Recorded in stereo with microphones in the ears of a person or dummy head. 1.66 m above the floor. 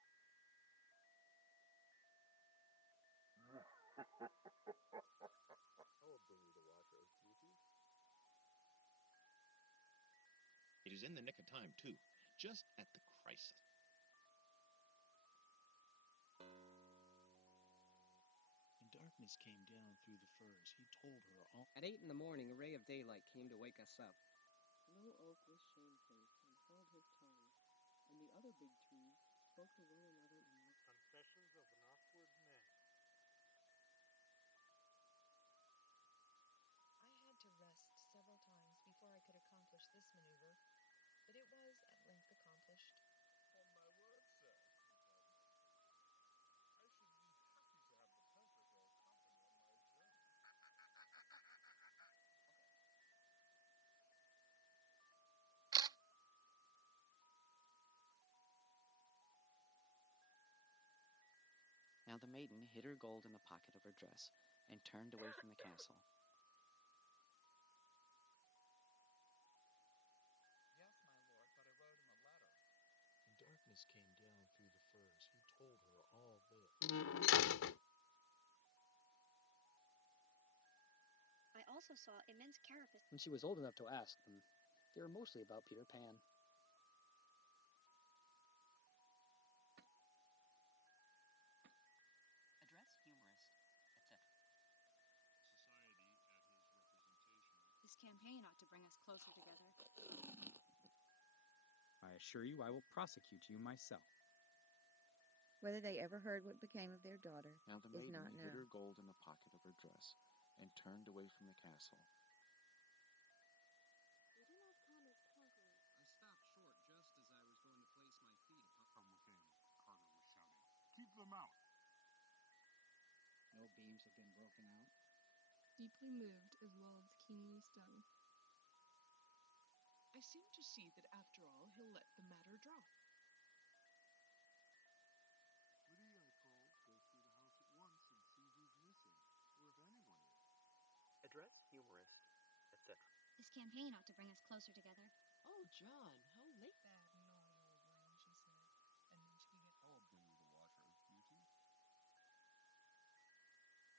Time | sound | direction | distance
3.4 | laughter | 20° right (ahead or behind) | ?
6.0 | a man speaking | 50° left (ahead or behind) | ?
10.8 | a man speaking | 35° right (ahead or behind) | ?
16.4 | a guitar | 30° right (ahead or behind) | ?
18.8 | a man speaking | 35° left (ahead or behind) | ?
21.8 | a man speaking | 55° left (ahead or behind) | ?
24.9 | a woman speaking | 40° left (ahead or behind) | ?
30.8 | a man speaking | 15° left (ahead or behind) | ?
37.0 | a woman speaking | 45° left (ahead or behind) | ?
43.5 | a man speaking | 55° left (ahead or behind) | ?
50.4 | laughter | 25° left (ahead or behind) | ?
55.7 | a camera shutter | 20° right (ahead or behind) | ?
62.1 | a man speaking | 5° left (ahead or behind) | ?
65.2 | a cough | 5° right (ahead or behind) | ?
70.7 | a woman speaking | 60° left (ahead or behind) | ?
73.3 | a man speaking | 25° left (ahead or behind) | ?
76.8 | a door slam | 70° left (ahead or behind) | ?
81.5 | a woman speaking | 45° right (ahead or behind) | ?
83.1 | a man speaking | 20° left (ahead or behind) | ?
89.8 | a drawer | 55° right (ahead or behind) | ?
92.6 | a woman speaking | 5° left (ahead or behind) | ?
95.4 | a man speaking | 60° right (ahead or behind) | ?
97.8 | a woman speaking | 90° left | ?
99.1 | tape being pulled | 5° right (ahead or behind) | ?
102.0 | a man speaking | 70° left (ahead or behind) | ?
105.6 | a woman speaking | 15° right (ahead or behind) | ?
107.7 | a man speaking | 30° left (ahead or behind) | ?
114.3 | a woman speaking | 50° left (ahead or behind) | ?
115.9 | a man speaking | 85° right | ?
119.0 | a man speaking | 15° right (ahead or behind) | ?
123.5 | a man speaking | 45° right (ahead or behind) | ?
125.8 | a woman speaking | 85° right | ?
130.1 | a woman speaking | 55° right (ahead or behind) | ?
135.9 | a man speaking | 20° left (ahead or behind) | ?
141.2 | a woman speaking | 10° right (ahead or behind) | ?
143.4 | a woman speaking | 70° right (ahead or behind) | ?
145.4 | a woman speaking | 65° left (ahead or behind) | ?
146.8 | a woman speaking | 75° right (ahead or behind) | ?
149.8 | a man speaking | 65° right (ahead or behind) | ?